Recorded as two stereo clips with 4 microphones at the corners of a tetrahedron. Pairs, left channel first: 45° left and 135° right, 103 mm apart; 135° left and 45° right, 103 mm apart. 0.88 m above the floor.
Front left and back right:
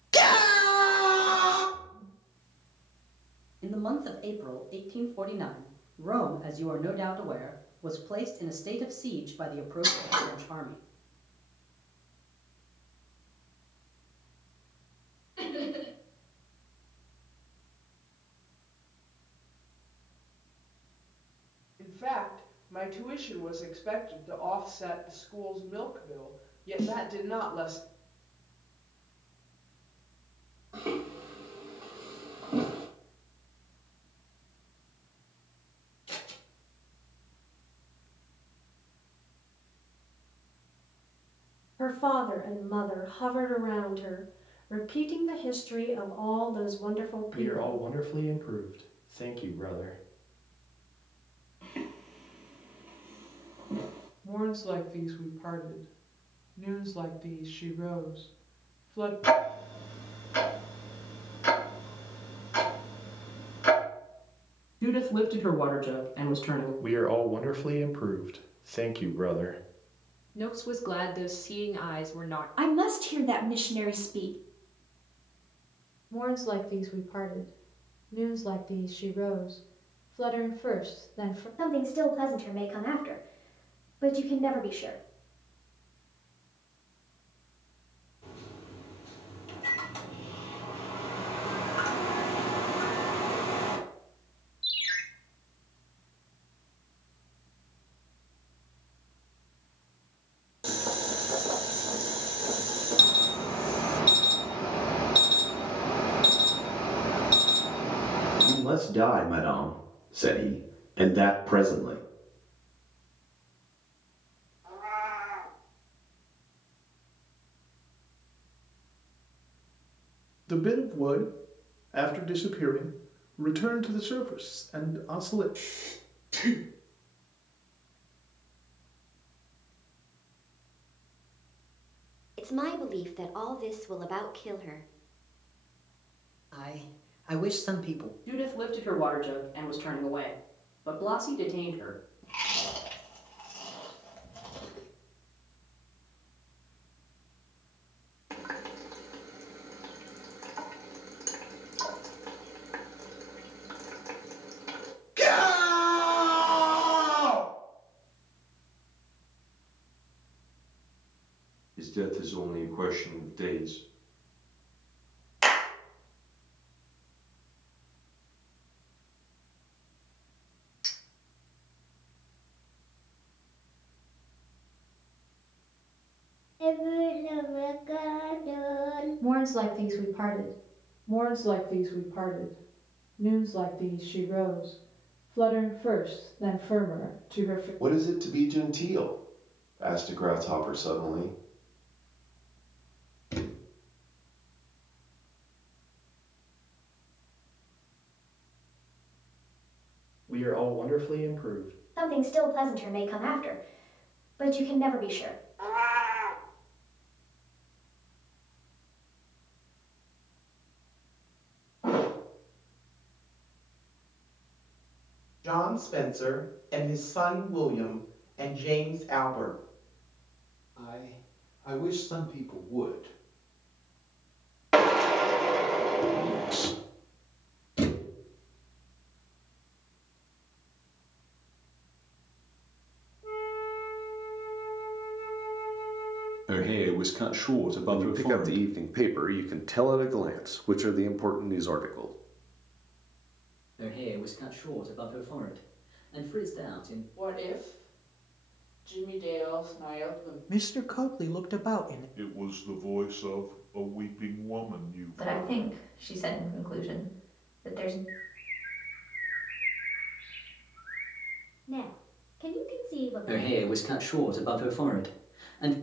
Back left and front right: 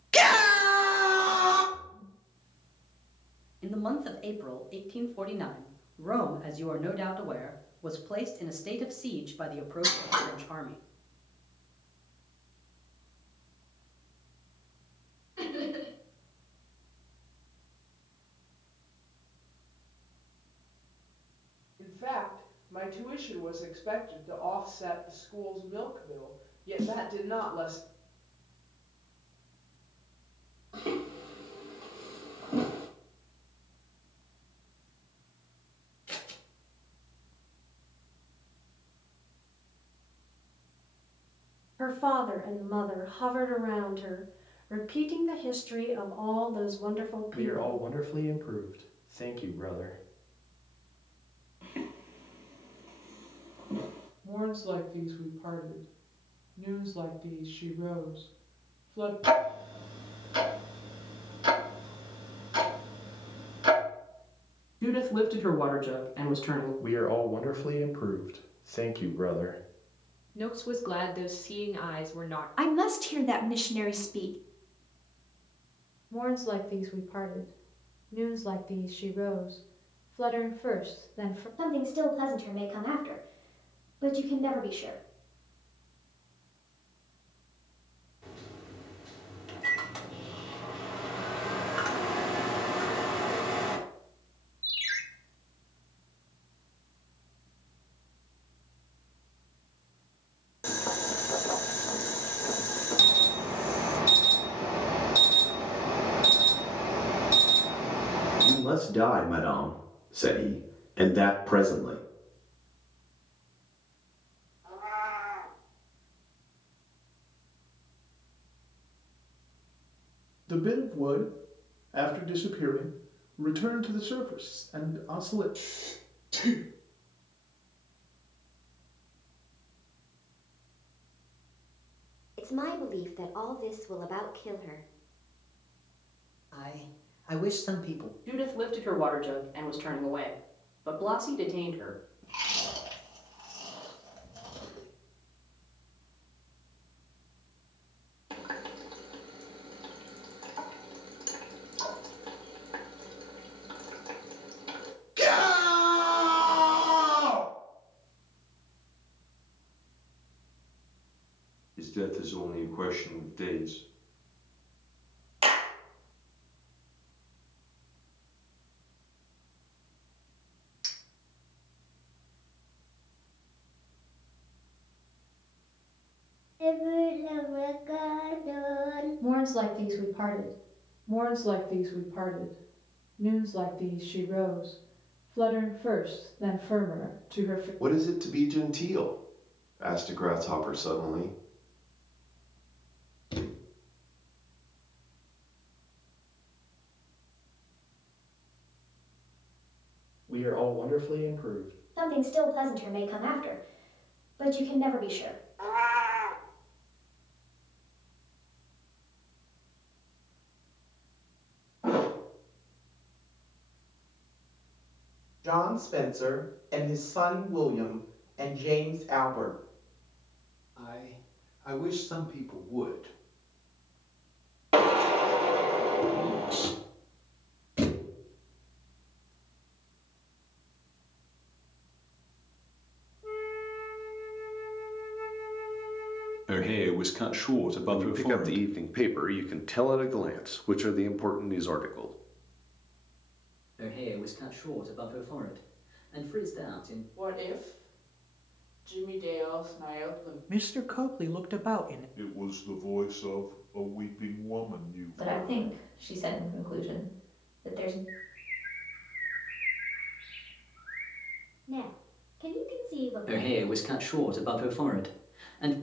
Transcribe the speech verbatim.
In the month of April, eighteen forty-nine, Rome, as you are no doubt aware, was placed in a state of siege by the approach of the French army. In fact, my tuition was expected to offset the school's milk bill, yet that did not lessen. Her father and mother hovered around her, repeating the history of all those wonderful people. We are all wonderfully improved. Thank you, brother. Morns like these we parted, noons like these she rose, flood. Judith lifted her water jug and was turning. We are all wonderfully improved. Thank you, brother. Noakes was glad those seeing eyes were not. I must hear that missionary speak. Morns like these we parted, noons like these she rose, fluttering first, then fr- Something still pleasanter may come after, but you can never be sure. You must die, madame, said he, and that presently. The bit of wood, after disappearing, returned to the surface and oscillated. It's my belief that all this will about kill her. I... I wish some people... Judith lifted her water jug and was turning away, but Blasi detained her. His death is only a question of days. Morns like these we parted, morns like these we parted, noons like these she rose, fluttering first, then firmer to her... F- what is it to be genteel? Asked a grasshopper suddenly. We are all wonderfully improved. Something still pleasanter may come after, but you can never be sure. John Spencer and his son William and James Albert. I, I wish some people would. Her hair was cut short above her forehead. When you pick up the evening paper, you can tell at a glance which are the important news articles. Her hair was cut short above her forehead and frizzed out in... What if Jimmy Dale smiled when... Mister Copley looked about in... It was the voice of a weeping woman, you... But I think, she said in conclusion, that there's... Now, can you conceive of... Her hair was cut short above her forehead and...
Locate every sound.
0.1 s a scream: 60° left, 0.5 m; by 1.6 s 10° left, 1.9 m
1.7 s a splash: 145° left, 0.6 m
3.6 s a man speaking: 125° right, 0.9 m
9.8 s scissors: 95° right, 1.5 m
15.4 s laughter: 10° left, 2.5 m
21.8 s a woman speaking: 55° right, 2.0 m
26.8 s a snare drum: straight ahead, 0.5 m
30.7 s footsteps: 80° right, 2.5 m; by 32.9 s 110° right, 2 m
36.1 s scissors: 60° left, 1.5 m
41.8 s a woman speaking: 20° left, 1.5 m
47.3 s a man speaking: 75° left, 1.3 m
51.6 s footsteps: 5° right, 0.9 m; by 54.1 s 100° right, 1.4 m
54.2 s a woman speaking: 40° right, 1.3 m
59.2 s ticking: 15° right, 1.6 m
64.8 s a woman speaking: 80° left, 1.4 m
66.8 s a man speaking: 135° left, 0.8 m
70.3 s a woman speaking: 75° left, 0.7 m
72.6 s a woman speaking: 135° right, 1.0 m
76.1 s a woman speaking: 80° left, 0.9 m
81.6 s a woman speaking: 20° right, 2 m
88.2 s a microwave: 40° left, 1.7 m
94.6 s a ringtone: 10° left, 0.8 m
100.6 s boiling: 160° right, 0.8 m
103.0 s an alarm: 15° left, 2 m
108.4 s a man speaking: 150° right, 1.8 m
114.6 s a cat meowing: 90° right, 1.5 m
120.5 s a man speaking: 45° right, 1.2 m
125.5 s breathing: 70° right, 1.7 m
132.4 s a woman speaking: 135° left, 0.7 m
136.5 s a man speaking: 150° left, 0.9 m
138.3 s a woman speaking: 30° left, 1.8 m
142.2 s chewing: 15° right, 1.3 m
148.3 s a running tap: 75° right, 0.8 m
155.2 s a scream: 20° right, 2 m
161.8 s a man speaking: 170° right, 1.2 m
165.4 s a clap: 45° right, 0.7 m
170.8 s a clink: straight ahead, 1.6 m
176.6 s singing: 20° left, 1.3 m
179.2 s a woman speaking: 80° right, 1.4 m
181.1 s a woman speaking: 15° left, 2 m
187.8 s a man speaking: 125° right, 1.8 m
193.3 s a thud: 100° left, 0.8 m
200.3 s a man speaking: 25° right, 1.9 m
202.0 s a woman speaking: 25° right, 2.5 m
205.6 s a cat meowing: 90° right, 0.6 m
211.8 s a thud: 15° left, 2.5 m
215.4 s a woman speaking: 5° left, 2.5 m
220.8 s a man speaking: 50° left, 1.4 m
224.7 s a drill: 45° right, 1.0 m
227.8 s a thud: 20° left, 1.8 m
233.2 s a flute: 55° left, 0.8 m
236.5 s a man speaking: 130° right, 0.7 m
237.9 s a man speaking: 150° right, 0.5 m
243.8 s a man speaking: 60° left, 2.5 m
247.2 s a woman speaking: 5° left, 3 m
250.5 s a man speaking: 15° left, 0.6 m
252.2 s a man speaking: 170° left, 0.8 m
255.2 s a woman speaking: 20° right, 2.5 m
258.1 s a bird: 80° left, 0.7 m
261.7 s a woman speaking: 5° right, 1.6 m
263.3 s a man speaking: 60° left, 1.0 m